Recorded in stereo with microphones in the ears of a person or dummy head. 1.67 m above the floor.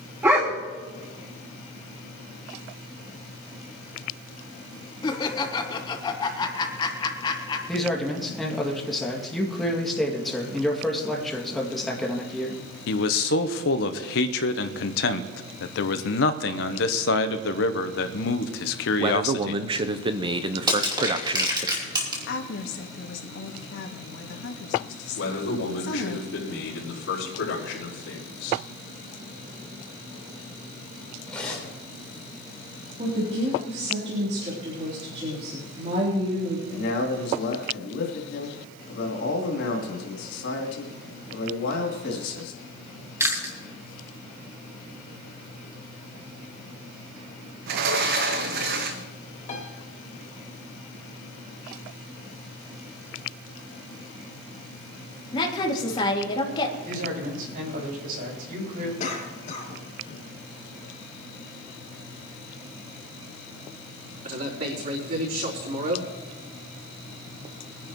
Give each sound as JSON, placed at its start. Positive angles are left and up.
{"t": 0.2, "sound": "a dog barking", "side_deg": -10, "distance_m": 2.0}
{"t": 5.0, "sound": "laughter", "side_deg": 25, "distance_m": 0.9}
{"t": 7.7, "sound": "a man speaking", "side_deg": 0, "distance_m": 2.0}
{"t": 12.9, "sound": "a man speaking", "side_deg": 75, "distance_m": 0.8}
{"t": 19.0, "sound": "a man speaking", "side_deg": -30, "distance_m": 0.6}
{"t": 20.7, "sound": "crushing", "side_deg": -20, "distance_m": 3.0}
{"t": 22.3, "sound": "a woman speaking", "side_deg": 80, "distance_m": 2.0}
{"t": 25.2, "sound": "a man speaking", "side_deg": 85, "distance_m": 4.5}
{"t": 31.3, "sound": "cutlery clinking", "side_deg": 5, "distance_m": 3.5}
{"t": 33.0, "sound": "a woman speaking", "side_deg": -35, "distance_m": 3.0}
{"t": 36.7, "sound": "a man speaking", "side_deg": 70, "distance_m": 3.5}
{"t": 43.2, "sound": "chewing", "side_deg": -20, "distance_m": 3.0}
{"t": 47.7, "sound": "a sliding door", "side_deg": -60, "distance_m": 0.9}
{"t": 49.5, "sound": "a piano", "side_deg": 50, "distance_m": 2.5}
{"t": 55.3, "sound": "a woman speaking", "side_deg": 25, "distance_m": 2.5}
{"t": 56.8, "sound": "a man speaking", "side_deg": -55, "distance_m": 7.5}
{"t": 59.0, "sound": "a cough", "side_deg": 40, "distance_m": 4.5}
{"t": 64.2, "sound": "a man speaking", "side_deg": -50, "distance_m": 4.0}